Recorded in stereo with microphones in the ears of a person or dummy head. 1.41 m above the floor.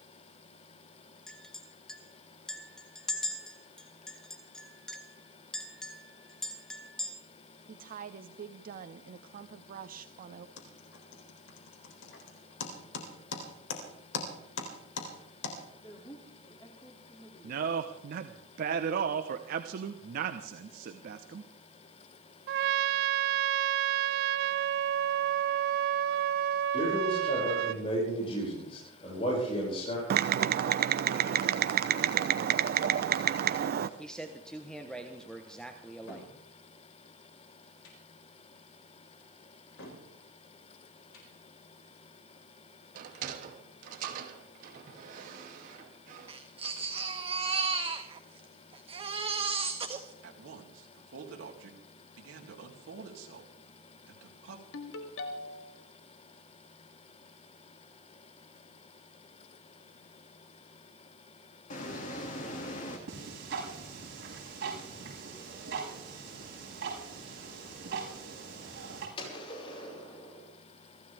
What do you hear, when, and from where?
1.3 s a clink: centre (ahead or behind), 1.0 m
7.7 s a woman speaking: 50° right (ahead or behind), 1.1 m
10.6 s typing on a keyboard: 80° left, 3.5 m
15.8 s a woman speaking: 20° left (ahead or behind), 3 m
17.4 s a man speaking: 55° right (ahead or behind), 1.0 m
22.5 s a trumpet: 65° right (ahead or behind), 0.7 m
26.7 s a man speaking: 40° left (ahead or behind), 6.5 m
30.1 s typing on a keyboard: 55° right (ahead or behind), 0.7 m
34.0 s a man speaking: 5° left (ahead or behind), 1.1 m
36.1 s a cupboard door: 85° left, 5 m
43.0 s a sliding door: 50° right (ahead or behind), 2.5 m
46.3 s a baby crying: 35° right (ahead or behind), 1.6 m
50.2 s a man speaking: 85° right, 3.5 m
54.7 s a ringtone: 75° left (ahead or behind), 1.5 m
61.7 s a hiss: 40° left (ahead or behind), 2.5 m
63.1 s ticking: 65° right (ahead or behind), 6.5 m
69.2 s a gunshot: 35° left (ahead or behind), 6 m